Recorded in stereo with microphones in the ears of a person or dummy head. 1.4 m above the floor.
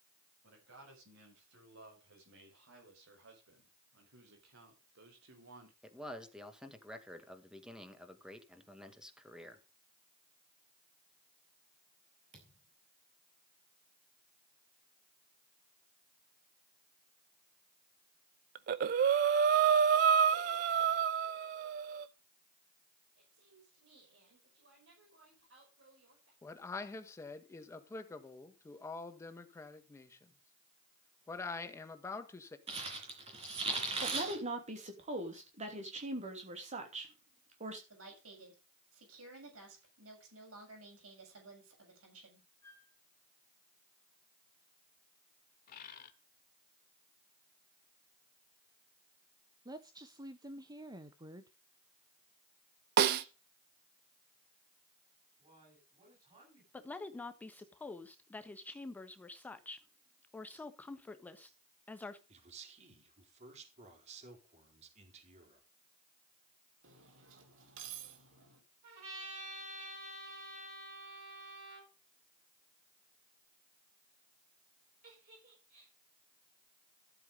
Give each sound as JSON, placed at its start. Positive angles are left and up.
{"t": 0.4, "sound": "a man speaking", "side_deg": -65, "distance_m": 7.5}
{"t": 5.8, "sound": "a man speaking", "side_deg": -5, "distance_m": 2.0}
{"t": 12.3, "sound": "a thud", "side_deg": -40, "distance_m": 3.5}
{"t": 18.6, "sound": "breathing", "side_deg": -45, "distance_m": 0.6}
{"t": 23.2, "sound": "a woman speaking", "side_deg": -65, "distance_m": 5.0}
{"t": 26.4, "sound": "a man speaking", "side_deg": 10, "distance_m": 1.6}
{"t": 32.7, "sound": "crumpling", "side_deg": -30, "distance_m": 3.0}
{"t": 34.0, "sound": "a woman speaking", "side_deg": -35, "distance_m": 3.0}
{"t": 37.9, "sound": "a woman speaking", "side_deg": -85, "distance_m": 7.5}
{"t": 42.6, "sound": "a flute", "side_deg": 15, "distance_m": 2.5}
{"t": 45.7, "sound": "a bird", "side_deg": 50, "distance_m": 1.6}
{"t": 49.6, "sound": "a woman speaking", "side_deg": -20, "distance_m": 0.8}
{"t": 53.0, "sound": "a snare drum", "side_deg": -50, "distance_m": 0.6}
{"t": 55.4, "sound": "a man speaking", "side_deg": -35, "distance_m": 7.5}
{"t": 56.7, "sound": "a woman speaking", "side_deg": 10, "distance_m": 1.2}
{"t": 62.3, "sound": "a man speaking", "side_deg": -45, "distance_m": 4.5}
{"t": 66.8, "sound": "cutlery clinking", "side_deg": -75, "distance_m": 2.5}
{"t": 68.8, "sound": "a trumpet", "side_deg": -45, "distance_m": 8.5}
{"t": 75.0, "sound": "a giggle", "side_deg": -45, "distance_m": 8.0}